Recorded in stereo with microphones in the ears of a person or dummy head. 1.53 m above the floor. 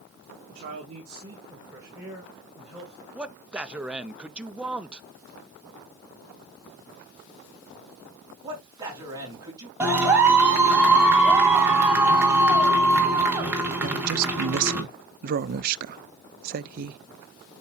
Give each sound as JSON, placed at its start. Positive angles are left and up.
{"t": 0.5, "sound": "a man speaking", "side_deg": -50, "distance_m": 1.5}
{"t": 3.1, "sound": "a man speaking", "side_deg": -5, "distance_m": 0.6}
{"t": 8.4, "sound": "a man speaking", "side_deg": -20, "distance_m": 3.0}
{"t": 9.8, "sound": "a clap", "side_deg": -10, "distance_m": 1.7}
{"t": 13.8, "sound": "a woman speaking", "side_deg": -50, "distance_m": 0.6}